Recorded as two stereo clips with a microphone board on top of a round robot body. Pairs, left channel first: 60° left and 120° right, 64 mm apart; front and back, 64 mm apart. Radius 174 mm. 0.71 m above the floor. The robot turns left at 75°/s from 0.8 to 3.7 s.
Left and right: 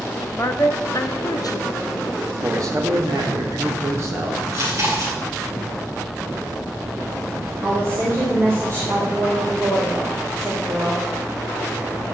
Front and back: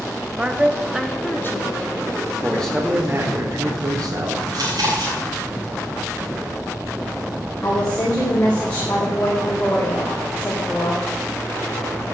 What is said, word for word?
Margaret, I'm coming. For discovering nectar in any food cell. I will send you the message by the way of Gloria, said the girl.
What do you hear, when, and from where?
0.3 s a woman speaking: 105° left, 1.7 m; by 2.0 s 10° left, 1.7 m
2.4 s a man speaking: 70° right, 3.5 m; by 4.4 s 165° right, 3.5 m
4.5 s chewing: 155° right, 6.5 m
7.6 s a woman speaking: 75° right, 4.5 m